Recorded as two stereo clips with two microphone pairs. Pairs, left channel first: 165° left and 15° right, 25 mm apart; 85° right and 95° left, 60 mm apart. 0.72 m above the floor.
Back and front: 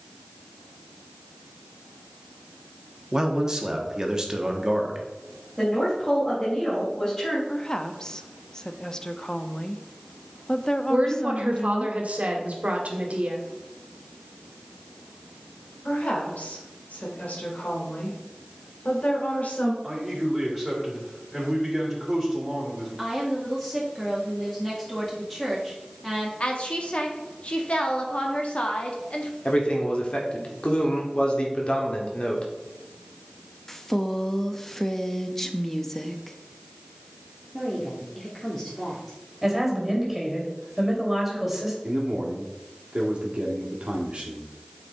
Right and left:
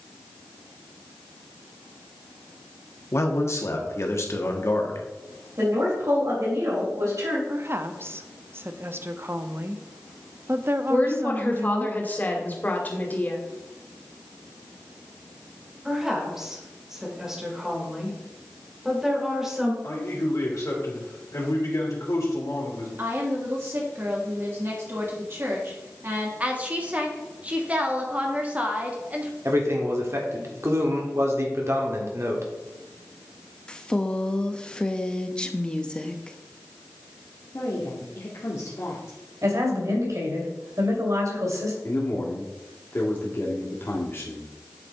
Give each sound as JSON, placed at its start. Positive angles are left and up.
{"t": 3.1, "sound": "a man speaking", "azimuth_deg": -70, "distance_m": 1.3}
{"t": 5.6, "sound": "a woman speaking", "azimuth_deg": 100, "distance_m": 4.0}
{"t": 7.5, "sound": "a woman speaking", "azimuth_deg": 105, "distance_m": 0.5}
{"t": 10.9, "sound": "a woman speaking", "azimuth_deg": -30, "distance_m": 1.6}
{"t": 15.8, "sound": "a woman speaking", "azimuth_deg": 175, "distance_m": 2.0}
{"t": 19.8, "sound": "a man speaking", "azimuth_deg": -100, "distance_m": 2.5}
{"t": 23.0, "sound": "a woman speaking", "azimuth_deg": 85, "distance_m": 1.5}
{"t": 26.4, "sound": "a woman speaking", "azimuth_deg": 150, "distance_m": 1.4}
{"t": 29.4, "sound": "a man speaking", "azimuth_deg": 125, "distance_m": 1.6}
{"t": 33.7, "sound": "a woman speaking", "azimuth_deg": -130, "distance_m": 0.6}
{"t": 37.5, "sound": "a woman speaking", "azimuth_deg": -115, "distance_m": 1.7}
{"t": 39.4, "sound": "a woman speaking", "azimuth_deg": 70, "distance_m": 2.5}
{"t": 41.8, "sound": "a man speaking", "azimuth_deg": -40, "distance_m": 1.6}